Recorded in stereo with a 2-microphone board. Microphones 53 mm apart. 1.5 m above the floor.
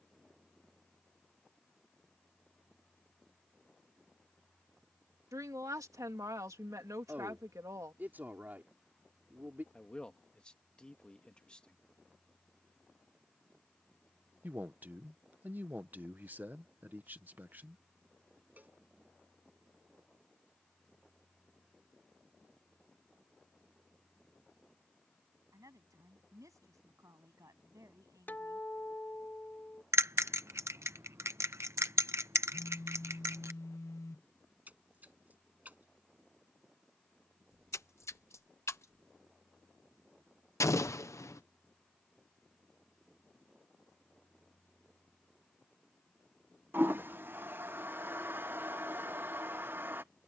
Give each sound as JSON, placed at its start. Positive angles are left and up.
{"t": 5.3, "sound": "a woman speaking", "side_deg": -85}
{"t": 7.1, "sound": "a man speaking", "side_deg": -35}
{"t": 9.7, "sound": "a man speaking", "side_deg": 15}
{"t": 14.4, "sound": "a man speaking", "side_deg": -35}
{"t": 18.6, "sound": "a cowbell", "side_deg": -30}
{"t": 25.5, "sound": "a woman speaking", "side_deg": -85}
{"t": 28.3, "sound": "a guitar", "side_deg": 35}
{"t": 29.9, "sound": "a bell", "side_deg": -55}
{"t": 32.5, "sound": "a phone buzzing", "side_deg": 65}
{"t": 34.4, "sound": "a splash", "side_deg": -30}
{"t": 37.5, "sound": "a splash", "side_deg": 60}
{"t": 40.6, "sound": "an explosion", "side_deg": 70}
{"t": 46.7, "sound": "a toilet flushing", "side_deg": -40}